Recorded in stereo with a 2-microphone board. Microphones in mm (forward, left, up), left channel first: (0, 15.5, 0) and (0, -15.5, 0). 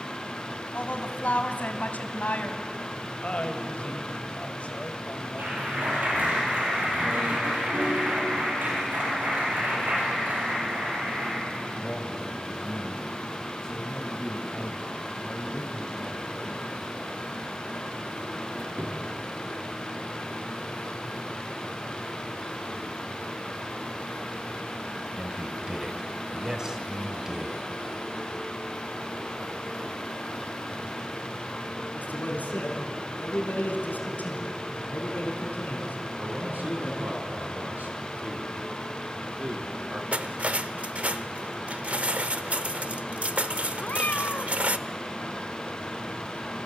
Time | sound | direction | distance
0.7 | a woman speaking | 60° left (ahead or behind) | 2.5 m
3.2 | a woman speaking | 45° left (ahead or behind) | 2.5 m
5.4 | a clap | 85° right | 9 m
11.8 | a man speaking | 25° left (ahead or behind) | 2 m
18.5 | a squeak | 80° right | 3.5 m
25.2 | a man speaking | 25° right (ahead or behind) | 2.5 m
31.9 | a man speaking | 75° left (ahead or behind) | 4.5 m
36.2 | a man speaking | 75° right (ahead or behind) | 4 m
40.1 | cutlery clinking | 50° right (ahead or behind) | 0.6 m
43.8 | a cat meowing | 85° left | 1.1 m